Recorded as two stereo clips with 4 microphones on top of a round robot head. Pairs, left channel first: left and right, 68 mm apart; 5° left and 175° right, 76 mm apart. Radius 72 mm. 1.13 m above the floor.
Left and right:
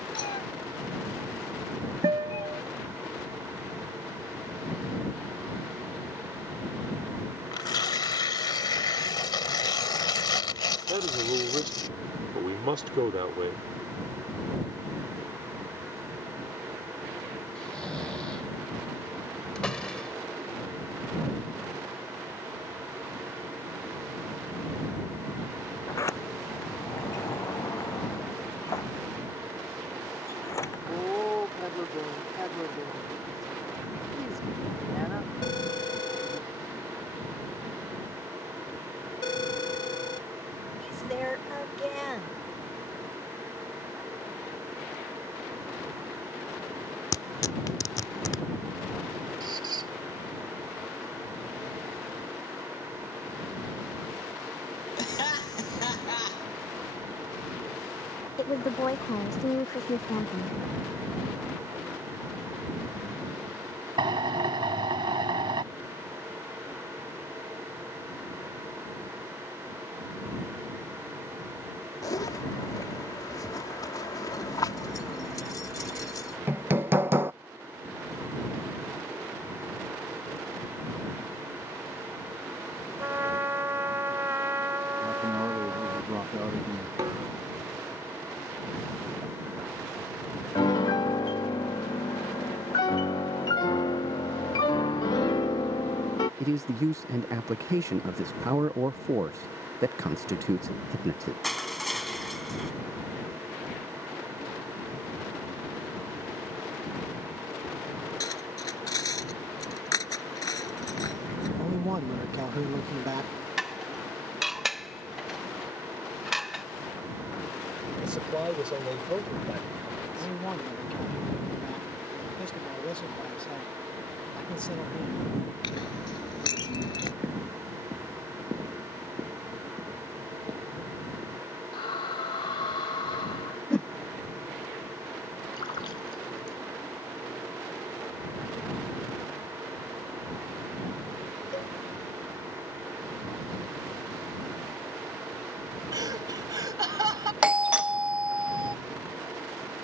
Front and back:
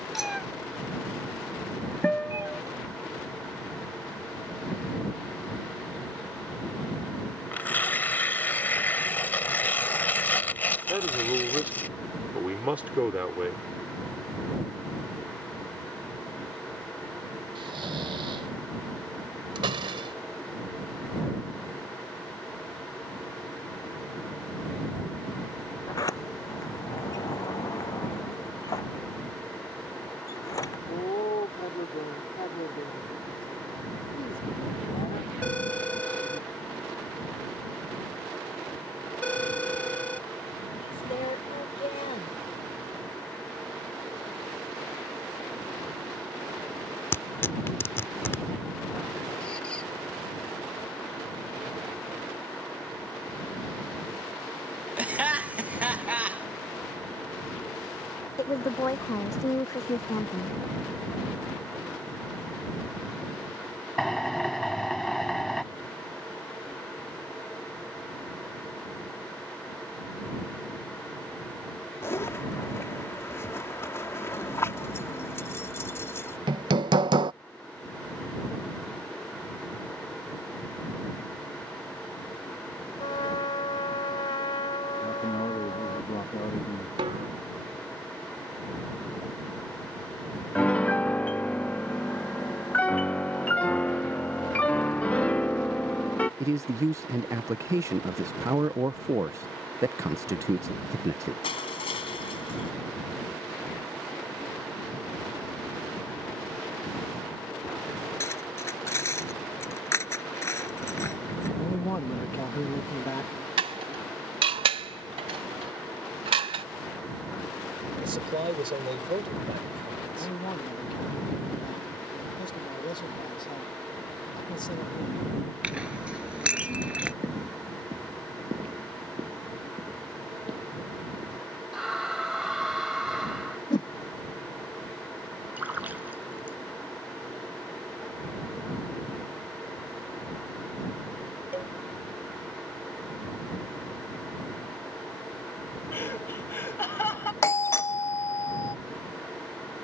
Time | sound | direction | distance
0.1 | a cat meowing | 100° left | ?
2.0 | a guitar | 75° right | ?
7.5 | tearing paper | 70° left | ?
10.9 | a man speaking | 100° right | ?
17.6 | snoring | 170° left | ?
19.6 | a door slam | 170° left | ?
25.9 | a sliding door | 50° left | ?
30.9 | a woman speaking | straight ahead | ?
35.4 | a phone ringing | 80° left | ?
40.8 | a woman speaking | straight ahead | ?
47.1 | tearing paper | 65° left | ?
49.4 | a squeak | 75° right | ?
55.0 | laughter | 115° left | ?
58.4 | a woman speaking | 55° left | ?
64.0 | a drill | 80° right | ?
72.0 | a zipper | 60° left | ?
76.5 | hammering | 150° right | ?
83.0 | a trumpet | 35° right | ?
85.0 | a man speaking | 30° right | ?
87.0 | a snare drum | 145° right | ?
90.5 | a piano | 75° left | ?
96.4 | a man speaking | 125° right | ?
101.4 | crushing | straight ahead | ?
108.2 | cutlery clinking | 60° left | ?
111.6 | a man speaking | 55° right | ?
113.6 | dishes clattering | 175° right | ?
118.0 | a man speaking | 170° right | ?
120.2 | a man speaking | 20° left | ?
125.6 | a clink | 110° left | ?
127.2 | footsteps | 150° right | ?
131.7 | a scream | 105° left | ?
133.7 | a whoosh | 20° left | ?
135.6 | a splash | 115° left | ?
141.5 | a cowbell | 120° left | ?
145.9 | laughter | 60° right | ?
147.4 | a doorbell | 25° right | ?